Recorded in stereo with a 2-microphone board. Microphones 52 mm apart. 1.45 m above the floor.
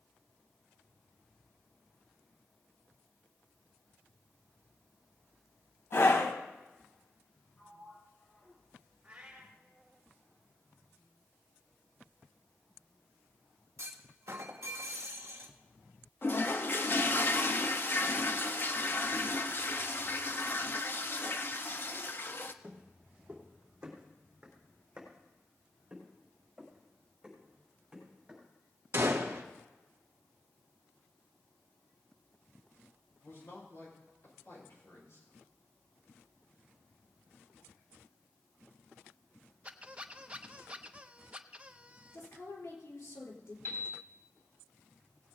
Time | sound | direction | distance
5.9 | a scream | 55° left (ahead or behind) | 1.4 m
7.6 | a sliding door | 30° left (ahead or behind) | 3.5 m
9.0 | a cat meowing | 15° right (ahead or behind) | 3 m
13.8 | a clunk | 70° right (ahead or behind) | 1.5 m
16.2 | a toilet flushing | 45° left (ahead or behind) | 0.6 m
22.6 | footsteps | 25° right (ahead or behind) | 3 m
28.9 | a gunshot | 65° right (ahead or behind) | 1.5 m
33.2 | a man speaking | 60° left (ahead or behind) | 6.5 m
39.6 | a squeak | 25° right (ahead or behind) | 0.7 m
42.1 | a woman speaking | 75° left (ahead or behind) | 4.5 m
43.6 | a piano | 45° left (ahead or behind) | 4 m